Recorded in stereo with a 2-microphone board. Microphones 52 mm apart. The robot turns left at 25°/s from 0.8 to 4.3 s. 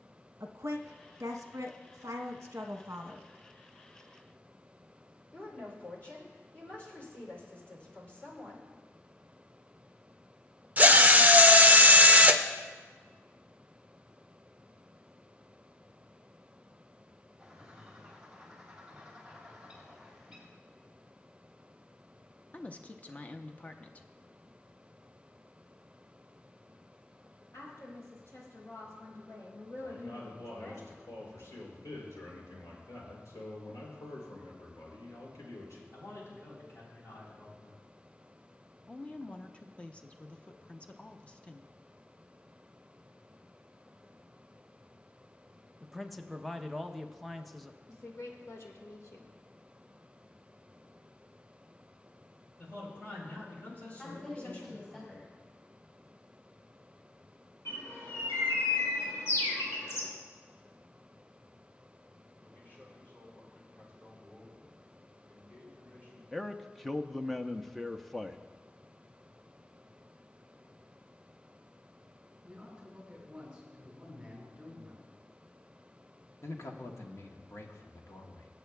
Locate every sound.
0.4 s a woman speaking: 70° right (ahead or behind), 1.0 m; by 3.2 s 45° right (ahead or behind), 1.0 m
5.3 s a woman speaking: 30° left (ahead or behind), 3 m
10.8 s a drill: 30° right (ahead or behind), 0.5 m
17.4 s a bird: 5° right (ahead or behind), 3.5 m
22.5 s a woman speaking: 30° left (ahead or behind), 0.7 m
27.5 s a woman speaking: 60° left (ahead or behind), 4.5 m
29.8 s a man speaking: 75° left (ahead or behind), 3.5 m
35.9 s a man speaking: 65° left (ahead or behind), 4 m
38.8 s a woman speaking: 25° left (ahead or behind), 0.7 m
45.8 s a man speaking: centre (ahead or behind), 0.8 m
47.9 s a woman speaking: 70° left (ahead or behind), 1.6 m
52.6 s a man speaking: 35° left (ahead or behind), 4 m
54.0 s a woman speaking: 20° left (ahead or behind), 3.5 m
57.6 s a bird: 60° left (ahead or behind), 3 m
62.4 s a man speaking: 50° left (ahead or behind), 3.5 m
66.3 s a man speaking: 5° left (ahead or behind), 0.6 m
72.4 s a man speaking: 10° right (ahead or behind), 5 m
76.4 s a man speaking: 60° left (ahead or behind), 1.0 m